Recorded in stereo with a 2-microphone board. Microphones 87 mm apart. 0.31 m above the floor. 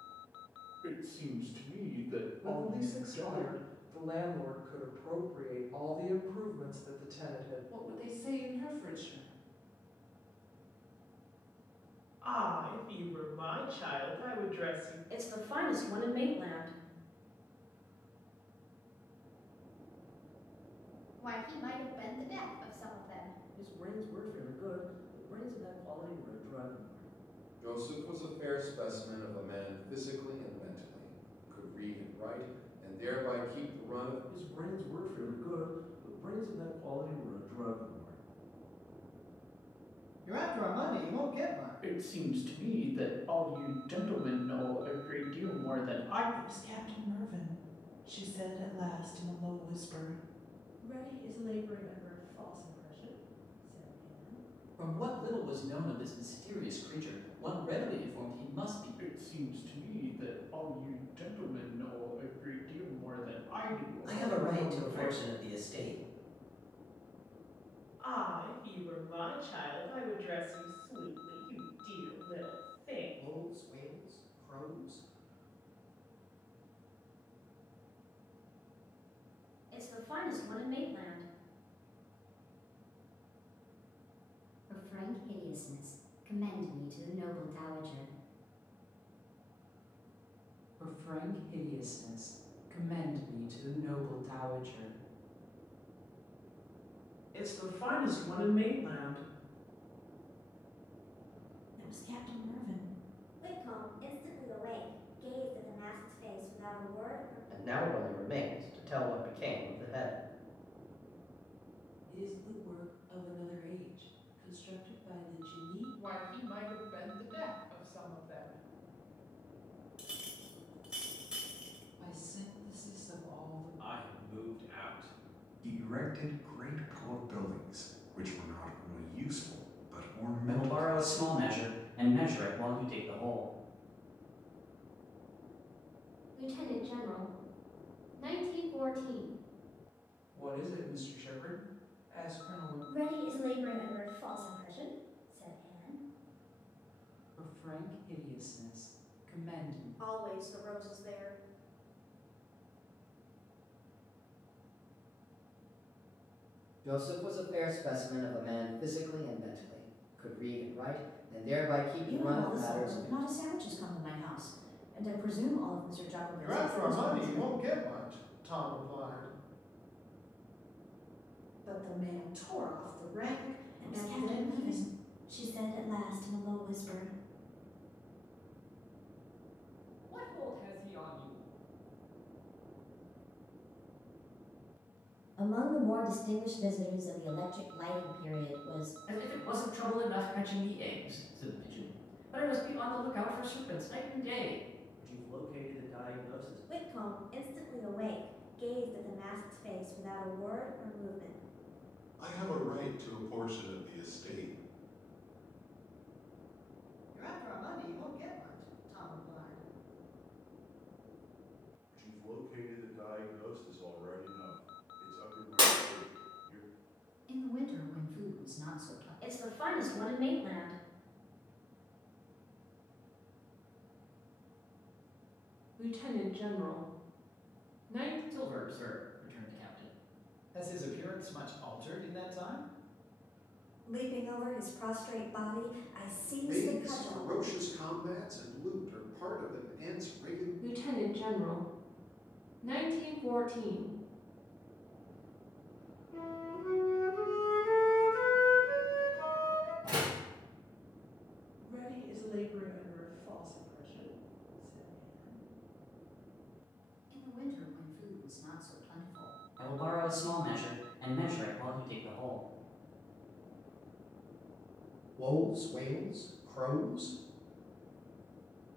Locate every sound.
0.8 s a man speaking: 35° right (ahead or behind), 1.5 m; by 3.4 s 45° right (ahead or behind), 2.5 m
2.4 s a woman speaking: 40° right (ahead or behind), 1.3 m
7.7 s a woman speaking: 20° right (ahead or behind), 1.3 m
12.2 s a woman speaking: 15° right (ahead or behind), 1.1 m
15.1 s a woman speaking: 35° right (ahead or behind), 1.1 m
21.2 s a woman speaking: 25° left (ahead or behind), 0.9 m
23.6 s a man speaking: 10° right (ahead or behind), 1.3 m
27.6 s a man speaking: 35° right (ahead or behind), 0.9 m
34.3 s a man speaking: 20° right (ahead or behind), 1.4 m
40.2 s a man speaking: 55° right (ahead or behind), 1.9 m
41.8 s a man speaking: 5° right (ahead or behind), 1.0 m
46.3 s a woman speaking: 55° right (ahead or behind), 1.4 m
50.8 s a woman speaking: 15° right (ahead or behind), 1.6 m
54.8 s a man speaking: 30° right (ahead or behind), 1.2 m
59.0 s a man speaking: 15° left (ahead or behind), 1.6 m
64.0 s a man speaking: 5° left (ahead or behind), 1.8 m
68.0 s a woman speaking: 25° left (ahead or behind), 1.5 m
73.2 s a man speaking: 30° left (ahead or behind), 1.0 m
79.7 s a woman speaking: 35° right (ahead or behind), 2.0 m
84.7 s a woman speaking: 20° left (ahead or behind), 1.0 m
90.8 s a woman speaking: 25° right (ahead or behind), 1.1 m
97.3 s a woman speaking: 35° left (ahead or behind), 1.5 m
101.8 s a woman speaking: 55° right (ahead or behind), 1.9 m
103.4 s a woman speaking: 45° left (ahead or behind), 1.9 m
107.5 s a man speaking: 10° right (ahead or behind), 0.9 m
112.1 s a woman speaking: 20° left (ahead or behind), 1.3 m
116.0 s a woman speaking: 20° left (ahead or behind), 0.9 m
120.0 s a clink: 10° right (ahead or behind), 0.5 m
122.0 s a woman speaking: 35° right (ahead or behind), 1.2 m
123.8 s a man speaking: 10° right (ahead or behind), 1.8 m
125.6 s a man speaking: centre (ahead or behind), 1.5 m
130.5 s a man speaking: 5° right (ahead or behind), 1.6 m
136.3 s a woman speaking: 5° right (ahead or behind), 2.0 m
140.3 s a woman speaking: 35° left (ahead or behind), 1.8 m
142.9 s a woman speaking: 30° right (ahead or behind), 1.0 m
147.4 s a woman speaking: 15° left (ahead or behind), 0.9 m
150.0 s a woman speaking: 20° left (ahead or behind), 1.0 m
156.8 s a man speaking: 45° right (ahead or behind), 1.7 m
162.1 s a woman speaking: 10° left (ahead or behind), 1.3 m
166.4 s a man speaking: 15° right (ahead or behind), 1.2 m
171.7 s a woman speaking: 15° right (ahead or behind), 1.4 m
173.8 s a woman speaking: 30° right (ahead or behind), 1.9 m
180.1 s a man speaking: 45° left (ahead or behind), 1.2 m
185.4 s a woman speaking: 35° left (ahead or behind), 1.4 m
189.1 s a man speaking: 25° left (ahead or behind), 1.6 m
195.0 s a man speaking: 5° right (ahead or behind), 1.5 m
196.7 s a woman speaking: 5° left (ahead or behind), 1.1 m
202.2 s a man speaking: 30° left (ahead or behind), 1.2 m
207.1 s a man speaking: 40° left (ahead or behind), 1.9 m
211.9 s a man speaking: 30° left (ahead or behind), 1.5 m
215.6 s breaking glass: 65° right (ahead or behind), 1.1 m
217.3 s a woman speaking: 15° right (ahead or behind), 1.9 m
219.2 s a woman speaking: 15° left (ahead or behind), 1.5 m
225.8 s a woman speaking: 20° right (ahead or behind), 0.8 m
228.3 s a man speaking: 35° right (ahead or behind), 1.9 m
230.5 s a man speaking: 20° left (ahead or behind), 0.9 m
233.9 s a woman speaking: 25° left (ahead or behind), 0.9 m
236.4 s a man speaking: 40° right (ahead or behind), 1.1 m
240.6 s a woman speaking: 20° left (ahead or behind), 1.8 m
246.1 s a flute: 35° left (ahead or behind), 1.3 m
249.8 s a door slam: 55° right (ahead or behind), 1.7 m
251.6 s a woman speaking: centre (ahead or behind), 1.4 m
257.1 s a woman speaking: 35° left (ahead or behind), 1.7 m
259.6 s a man speaking: 50° left (ahead or behind), 1.5 m
265.2 s a man speaking: 30° right (ahead or behind), 1.9 m